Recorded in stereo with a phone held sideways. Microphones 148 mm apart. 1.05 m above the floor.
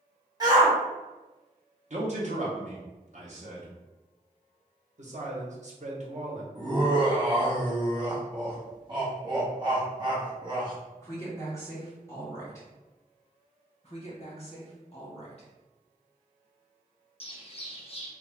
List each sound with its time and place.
0.4 s a shout: 25° right (ahead or behind), 1.3 m
1.9 s a man speaking: 50° right (ahead or behind), 0.9 m
5.0 s a man speaking: 50° right (ahead or behind), 1.0 m
6.5 s laughter: 30° right (ahead or behind), 1.3 m
11.0 s a woman speaking: 20° left (ahead or behind), 1.5 m
13.8 s a woman speaking: 45° left (ahead or behind), 1.3 m
17.2 s a bird: 40° left (ahead or behind), 0.7 m